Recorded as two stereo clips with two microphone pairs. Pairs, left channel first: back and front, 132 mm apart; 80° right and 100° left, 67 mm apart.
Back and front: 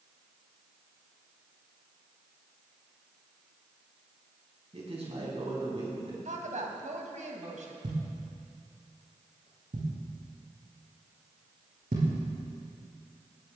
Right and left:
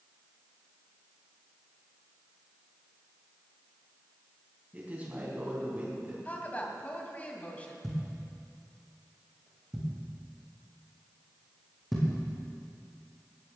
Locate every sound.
4.7 s a man speaking: 35° left, 4 m
6.2 s a woman speaking: 15° right, 3 m
7.8 s a thud: 10° left, 6.5 m